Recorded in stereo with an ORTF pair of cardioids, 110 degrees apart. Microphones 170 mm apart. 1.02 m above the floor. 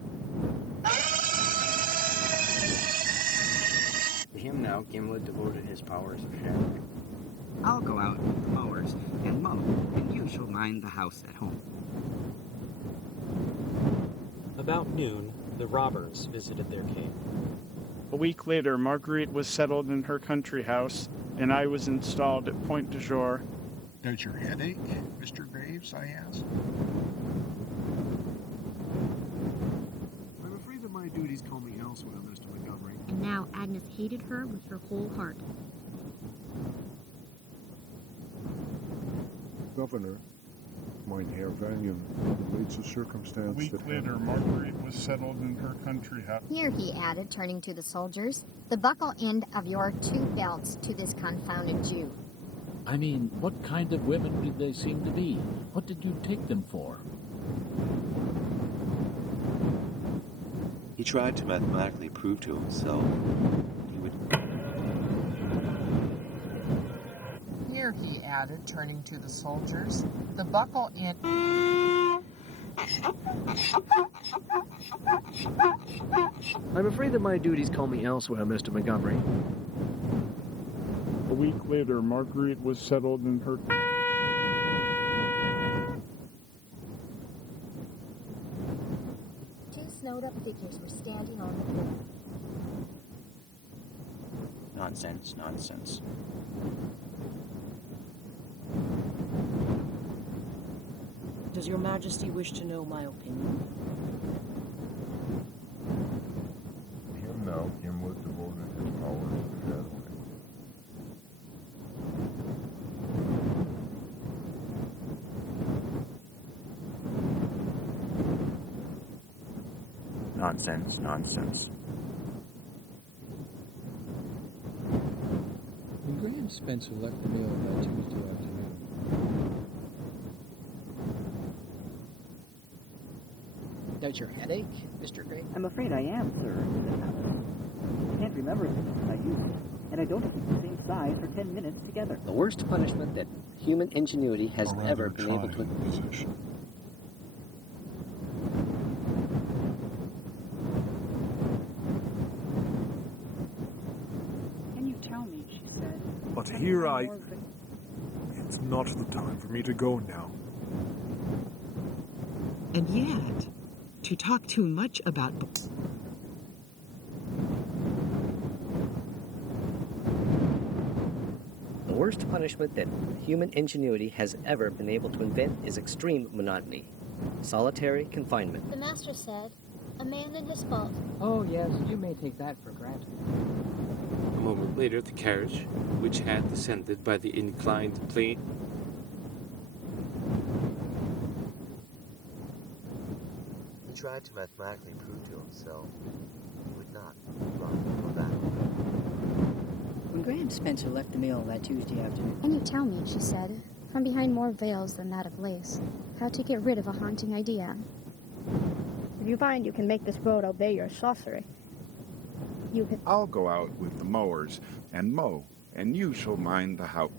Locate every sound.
0.8 s a scream: 50° right; by 4.2 s 60° right
4.3 s a man speaking: 70° left
7.6 s a man speaking: 70° left
14.6 s a man speaking: 35° left
18.1 s a man speaking: 5° right
24.0 s a man speaking: 65° left
30.4 s a man speaking: 65° left
33.1 s a woman speaking: 5° right
39.8 s a man speaking: 45° right
43.5 s a man speaking: 65° right
46.5 s a woman speaking: 25° left
52.9 s a man speaking: 30° left
61.0 s a man speaking: 45° right
64.3 s a microwave: 10° right
67.7 s a woman speaking: 25° right
71.2 s a shout: 40° left
76.8 s a man speaking: 5° left
81.3 s a man speaking: 35° left
83.7 s a trumpet: 10° left
89.7 s a woman speaking: 25° left
94.7 s a man speaking: 40° left
101.5 s a woman speaking: 40° right
107.1 s a man speaking: 10° left
120.4 s a man speaking: 15° left
126.0 s a man speaking: 30° right
134.0 s a man speaking: 25° right
135.5 s a man speaking: 15° left
142.3 s a man speaking: 25° left
144.7 s a man speaking: 45° right
154.8 s a woman speaking: 10° left
156.4 s a man speaking: 15° left
162.7 s a woman speaking: 40° left
165.6 s a finger snap: 20° right
171.9 s a man speaking: 55° right
178.7 s a woman speaking: 30° left
181.2 s a man speaking: 30° left
184.4 s a man speaking: 70° right
193.9 s a man speaking: 25° right
200.1 s a man speaking: 55° left
202.4 s a woman speaking: 25° left
209.2 s a woman speaking: 50° left
213.1 s a man speaking: 70° right